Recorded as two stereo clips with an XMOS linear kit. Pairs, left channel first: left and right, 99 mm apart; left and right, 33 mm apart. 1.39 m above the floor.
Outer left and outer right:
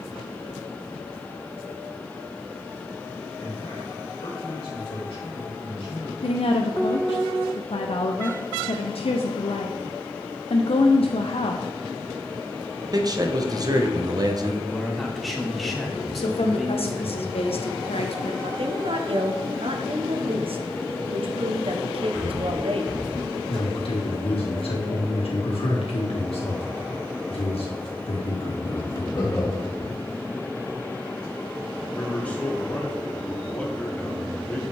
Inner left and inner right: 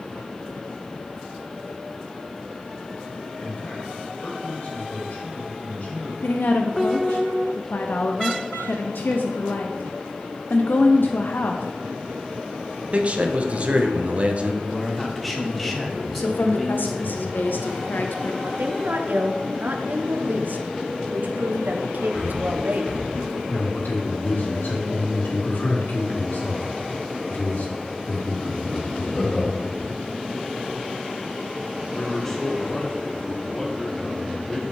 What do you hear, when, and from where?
3.4 s a man speaking: 60° left (ahead or behind), 3.5 m
6.2 s a woman speaking: 75° left (ahead or behind), 0.6 m
12.8 s a man speaking: 40° right (ahead or behind), 0.8 m
14.6 s a man speaking: centre (ahead or behind), 1.5 m
16.1 s a woman speaking: 75° left (ahead or behind), 0.9 m
18.4 s a woman speaking: 70° right (ahead or behind), 0.9 m
22.1 s breathing: 35° right (ahead or behind), 3.5 m
23.5 s a man speaking: 70° left (ahead or behind), 1.9 m
29.1 s laughter: 35° left (ahead or behind), 2 m
31.9 s a man speaking: 15° left (ahead or behind), 1.5 m